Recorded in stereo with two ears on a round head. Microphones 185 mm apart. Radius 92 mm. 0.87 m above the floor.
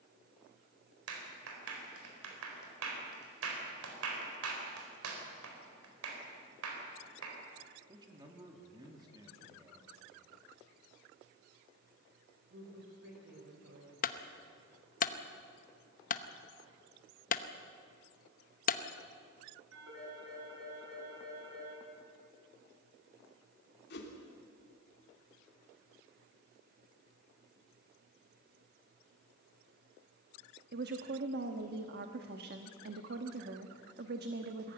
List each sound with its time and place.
1.1 s a clap: 80° right, 4 m
7.9 s a man speaking: 20° right (ahead or behind), 2 m
12.5 s a woman speaking: 55° right (ahead or behind), 3 m
14.0 s a clunk: 40° left (ahead or behind), 1.0 m
19.7 s a phone ringing: 70° right (ahead or behind), 7 m
23.9 s a whoosh: 55° left (ahead or behind), 3 m
30.7 s a woman speaking: 50° right (ahead or behind), 1.1 m